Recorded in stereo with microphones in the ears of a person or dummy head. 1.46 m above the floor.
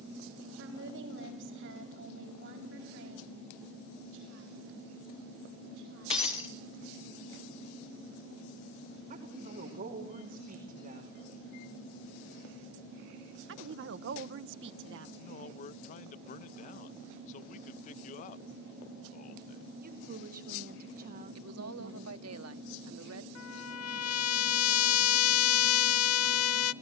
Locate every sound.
0.6 s a woman speaking: 60° right (ahead or behind), 5.5 m; by 6.4 s 55° right (ahead or behind), 11 m
6.1 s breaking glass: 35° left (ahead or behind), 3.5 m
9.1 s a woman speaking: 40° right (ahead or behind), 3 m
13.5 s a woman speaking: 65° right (ahead or behind), 0.7 m
15.2 s a man speaking: 40° left (ahead or behind), 0.5 m
19.8 s a woman speaking: 45° right (ahead or behind), 2 m
21.4 s a woman speaking: 80° right, 1.3 m
23.4 s a trumpet: 80° left, 0.8 m